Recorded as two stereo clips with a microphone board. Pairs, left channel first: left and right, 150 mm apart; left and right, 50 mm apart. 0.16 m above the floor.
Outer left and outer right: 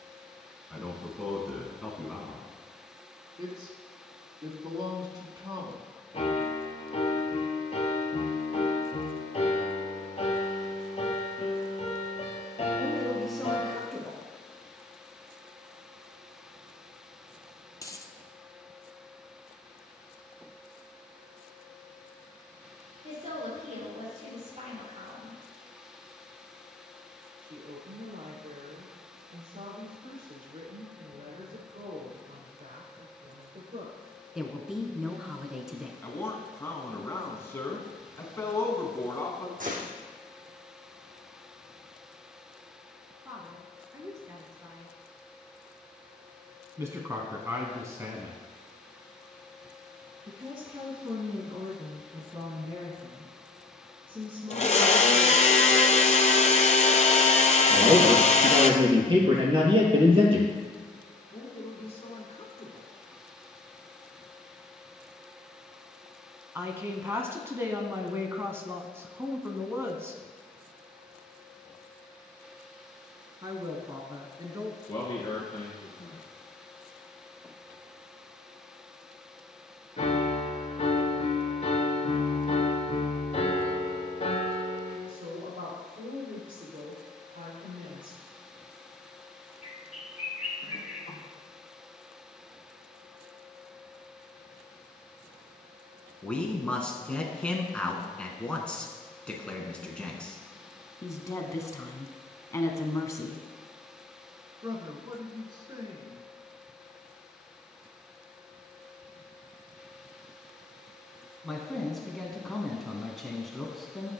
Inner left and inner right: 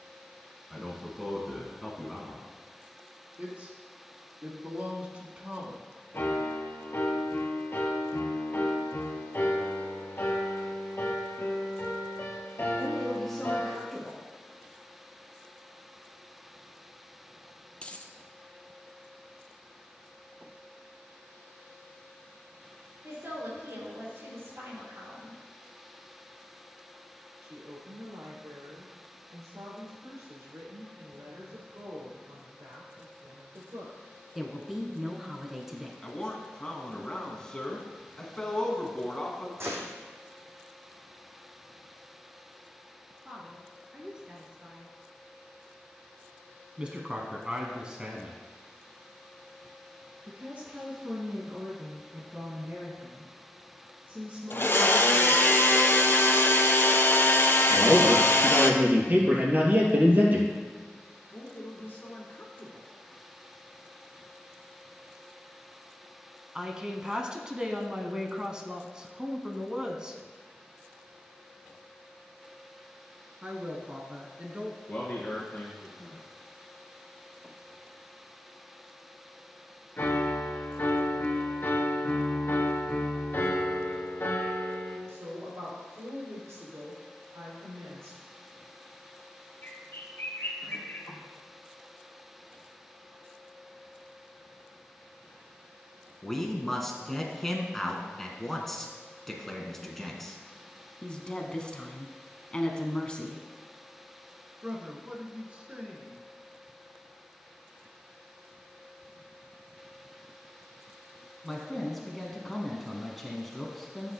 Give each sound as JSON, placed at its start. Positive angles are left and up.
{"t": 0.7, "sound": "a man speaking", "side_deg": 0, "distance_m": 1.6}
{"t": 3.4, "sound": "a man speaking", "side_deg": -30, "distance_m": 1.9}
{"t": 6.1, "sound": "a piano", "side_deg": 45, "distance_m": 1.2}
{"t": 12.8, "sound": "a woman speaking", "side_deg": 0, "distance_m": 3.0}
{"t": 17.8, "sound": "a dropped coin", "side_deg": 25, "distance_m": 0.8}
{"t": 23.0, "sound": "a woman speaking", "side_deg": -55, "distance_m": 4.5}
{"t": 27.4, "sound": "a woman speaking", "side_deg": -70, "distance_m": 4.5}
{"t": 34.4, "sound": "a woman speaking", "side_deg": -5, "distance_m": 1.4}
{"t": 36.0, "sound": "a man speaking", "side_deg": 20, "distance_m": 1.6}
{"t": 39.6, "sound": "a gunshot", "side_deg": -60, "distance_m": 1.7}
{"t": 43.2, "sound": "a woman speaking", "side_deg": -20, "distance_m": 2.0}
{"t": 46.8, "sound": "a man speaking", "side_deg": -20, "distance_m": 1.1}
{"t": 50.3, "sound": "a woman speaking", "side_deg": -35, "distance_m": 1.7}
{"t": 54.5, "sound": "a blender", "side_deg": 50, "distance_m": 0.8}
{"t": 57.7, "sound": "a man speaking", "side_deg": -35, "distance_m": 3.0}
{"t": 61.3, "sound": "a woman speaking", "side_deg": 40, "distance_m": 2.5}
{"t": 66.5, "sound": "a woman speaking", "side_deg": -15, "distance_m": 1.0}
{"t": 73.4, "sound": "a woman speaking", "side_deg": -25, "distance_m": 1.4}
{"t": 74.9, "sound": "a man speaking", "side_deg": 30, "distance_m": 2.0}
{"t": 80.0, "sound": "a piano", "side_deg": 45, "distance_m": 1.3}
{"t": 85.1, "sound": "a woman speaking", "side_deg": -70, "distance_m": 4.0}
{"t": 89.6, "sound": "a bird", "side_deg": 50, "distance_m": 2.0}
{"t": 96.2, "sound": "a man speaking", "side_deg": 5, "distance_m": 1.6}
{"t": 101.0, "sound": "a woman speaking", "side_deg": 20, "distance_m": 1.1}
{"t": 104.6, "sound": "a man speaking", "side_deg": -25, "distance_m": 1.9}
{"t": 111.4, "sound": "a man speaking", "side_deg": 0, "distance_m": 1.1}